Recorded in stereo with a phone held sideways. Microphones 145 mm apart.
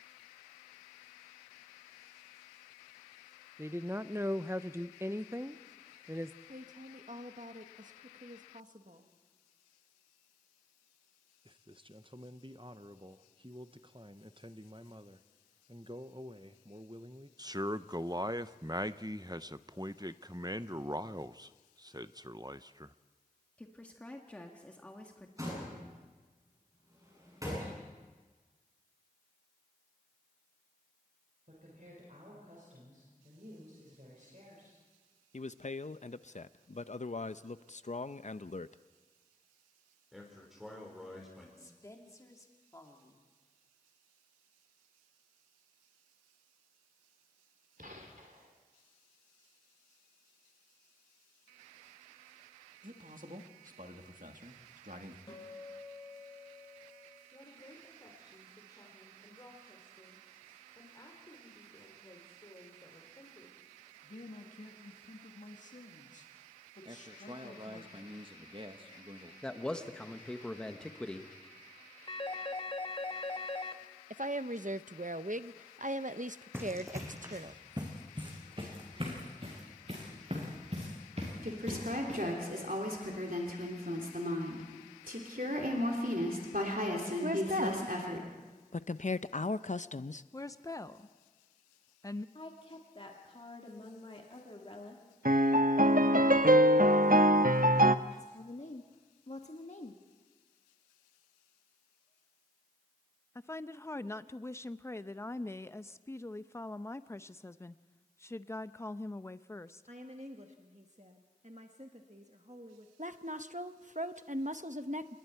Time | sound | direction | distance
3.6 | a woman speaking | 15° right (ahead or behind) | 0.6 m
6.5 | a woman speaking | 60° right (ahead or behind) | 1.6 m
11.4 | a man speaking | 35° right (ahead or behind) | 0.7 m
17.4 | a man speaking | 30° right (ahead or behind) | 0.5 m
23.6 | a woman speaking | 10° left (ahead or behind) | 1.5 m
25.4 | a door slam | 25° right (ahead or behind) | 8.5 m
31.5 | a woman speaking | 60° right (ahead or behind) | 5 m
35.3 | a man speaking | 55° left (ahead or behind) | 0.6 m
40.1 | a man speaking | centre (ahead or behind) | 4 m
41.6 | a woman speaking | 25° left (ahead or behind) | 2.5 m
47.8 | a gunshot | 75° right (ahead or behind) | 3 m
52.8 | a man speaking | 65° right (ahead or behind) | 1.7 m
55.3 | a guitar | 35° left (ahead or behind) | 5 m
57.3 | a woman speaking | 30° left (ahead or behind) | 3 m
64.0 | a man speaking | 60° left (ahead or behind) | 2 m
66.8 | a man speaking | 35° right (ahead or behind) | 1.0 m
69.4 | a man speaking | 5° left (ahead or behind) | 1.0 m
72.1 | a phone ringing | 35° left (ahead or behind) | 1.1 m
74.1 | a woman speaking | 60° right (ahead or behind) | 0.5 m
76.5 | running footsteps | 15° right (ahead or behind) | 3 m
81.4 | a woman speaking | 75° right (ahead or behind) | 3 m
87.2 | a woman speaking | 65° right (ahead or behind) | 1.0 m
88.7 | a woman speaking | 55° left (ahead or behind) | 0.5 m
90.3 | a woman speaking | 25° left (ahead or behind) | 0.6 m
92.3 | a woman speaking | 40° left (ahead or behind) | 2 m
95.2 | a piano | 75° right (ahead or behind) | 0.7 m
98.1 | a woman speaking | 50° left (ahead or behind) | 1.2 m
103.3 | a woman speaking | 20° left (ahead or behind) | 0.6 m
109.9 | a woman speaking | 55° right (ahead or behind) | 1.2 m
113.0 | a woman speaking | 60° right (ahead or behind) | 0.8 m